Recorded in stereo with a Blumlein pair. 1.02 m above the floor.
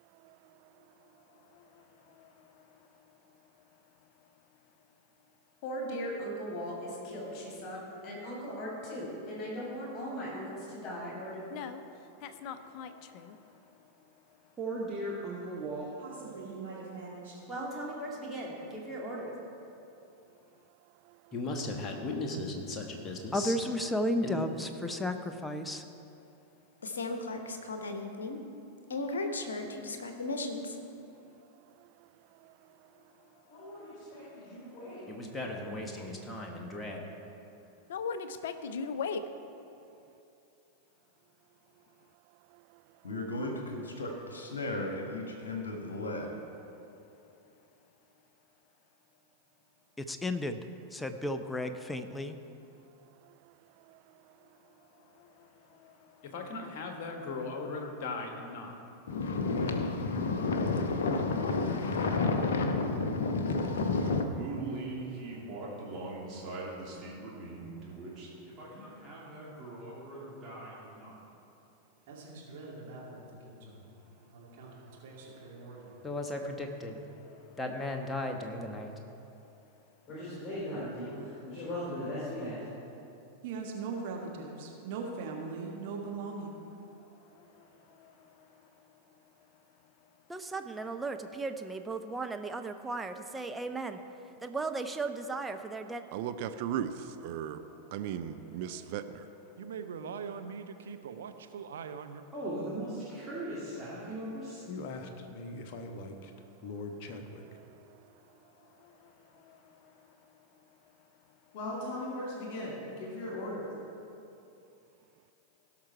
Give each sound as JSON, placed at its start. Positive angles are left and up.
{"t": 5.6, "sound": "a woman speaking", "azimuth_deg": 45, "distance_m": 2.5}
{"t": 11.5, "sound": "a woman speaking", "azimuth_deg": 45, "distance_m": 0.6}
{"t": 14.6, "sound": "a woman speaking", "azimuth_deg": -15, "distance_m": 1.3}
{"t": 16.0, "sound": "a woman speaking", "azimuth_deg": -60, "distance_m": 3.5}
{"t": 17.5, "sound": "a woman speaking", "azimuth_deg": -10, "distance_m": 2.5}
{"t": 21.3, "sound": "a man speaking", "azimuth_deg": 25, "distance_m": 1.4}
{"t": 23.3, "sound": "a woman speaking", "azimuth_deg": 10, "distance_m": 0.6}
{"t": 26.8, "sound": "a woman speaking", "azimuth_deg": 70, "distance_m": 1.0}
{"t": 33.5, "sound": "a man speaking", "azimuth_deg": 35, "distance_m": 4.0}
{"t": 35.1, "sound": "a man speaking", "azimuth_deg": 10, "distance_m": 1.5}
{"t": 37.9, "sound": "a man speaking", "azimuth_deg": 60, "distance_m": 0.6}
{"t": 43.0, "sound": "a man speaking", "azimuth_deg": 65, "distance_m": 1.3}
{"t": 50.0, "sound": "a man speaking", "azimuth_deg": 10, "distance_m": 0.6}
{"t": 56.2, "sound": "a man speaking", "azimuth_deg": 45, "distance_m": 1.5}
{"t": 59.1, "sound": "snoring", "azimuth_deg": 60, "distance_m": 0.7}
{"t": 64.3, "sound": "a man speaking", "azimuth_deg": -35, "distance_m": 3.0}
{"t": 68.5, "sound": "a man speaking", "azimuth_deg": -20, "distance_m": 3.0}
{"t": 72.1, "sound": "a man speaking", "azimuth_deg": -50, "distance_m": 2.5}
{"t": 76.0, "sound": "a man speaking", "azimuth_deg": 10, "distance_m": 1.1}
{"t": 80.1, "sound": "a man speaking", "azimuth_deg": 20, "distance_m": 4.0}
{"t": 83.4, "sound": "a woman speaking", "azimuth_deg": -50, "distance_m": 1.4}
{"t": 90.3, "sound": "a woman speaking", "azimuth_deg": -10, "distance_m": 0.6}
{"t": 96.1, "sound": "a man speaking", "azimuth_deg": -45, "distance_m": 0.5}
{"t": 99.6, "sound": "a man speaking", "azimuth_deg": -65, "distance_m": 0.6}
{"t": 102.3, "sound": "a woman speaking", "azimuth_deg": -5, "distance_m": 2.5}
{"t": 104.7, "sound": "a man speaking", "azimuth_deg": 45, "distance_m": 1.1}
{"t": 111.5, "sound": "a woman speaking", "azimuth_deg": 45, "distance_m": 2.5}